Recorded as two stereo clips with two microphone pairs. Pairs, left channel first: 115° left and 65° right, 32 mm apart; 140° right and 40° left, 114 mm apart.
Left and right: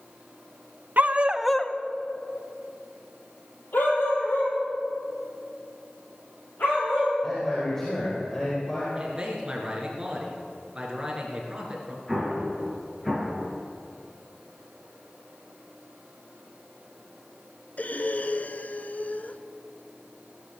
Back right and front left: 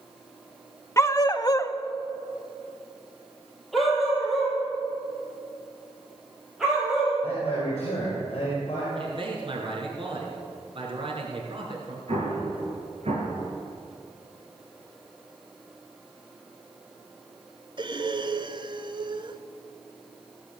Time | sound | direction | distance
1.0 | a dog barking | 80° right | 0.8 m
7.2 | a man speaking | 175° right | 4.5 m
8.9 | a man speaking | 5° left | 3.5 m
12.1 | an explosion | 30° left | 4.5 m
17.8 | breathing | 85° left | 0.9 m